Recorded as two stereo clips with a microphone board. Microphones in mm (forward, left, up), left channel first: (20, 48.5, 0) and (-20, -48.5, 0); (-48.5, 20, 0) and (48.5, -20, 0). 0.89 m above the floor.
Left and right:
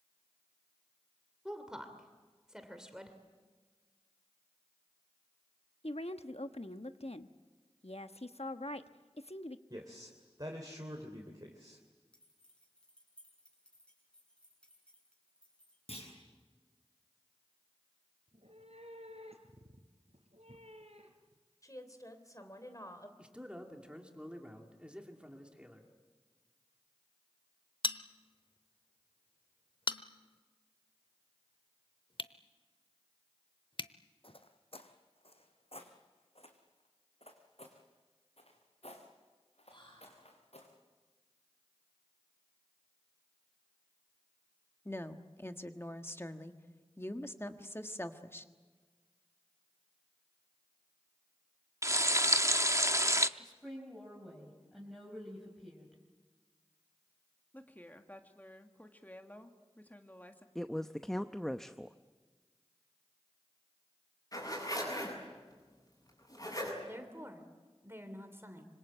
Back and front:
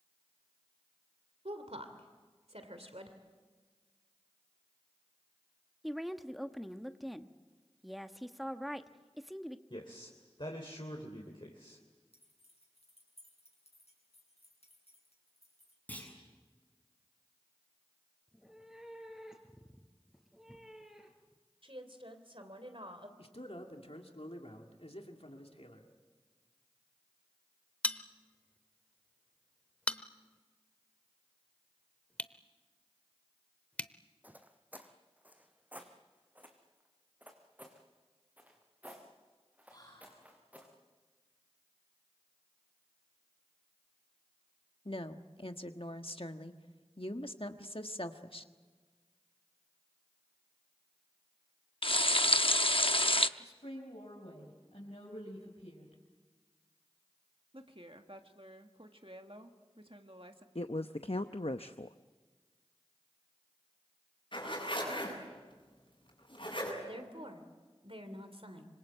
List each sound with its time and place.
1.4 s a woman speaking: 30° right, 2.5 m
5.8 s a woman speaking: 70° left, 1.1 m
9.7 s a man speaking: 165° right, 3 m
12.1 s keys jangling: 145° left, 6 m
15.9 s a clunk: 85° left, 7.5 m
18.3 s a cat meowing: 105° right, 3 m
21.6 s a woman speaking: 10° left, 3 m
23.2 s a man speaking: 165° left, 2.5 m
27.8 s a bell: 85° left, 0.8 m
34.2 s footsteps: 50° left, 1.9 m; by 40.7 s 55° left, 5.5 m
39.7 s whispering: 105° left, 9 m
44.9 s a woman speaking: 135° left, 1.5 m
51.8 s frying: 175° right, 0.7 m
53.4 s a woman speaking: 160° left, 4.5 m
57.5 s a woman speaking: 5° right, 1.9 m
60.5 s a woman speaking: 155° left, 0.7 m
64.3 s a zipper: 120° left, 7.5 m
66.8 s a woman speaking: 45° right, 3 m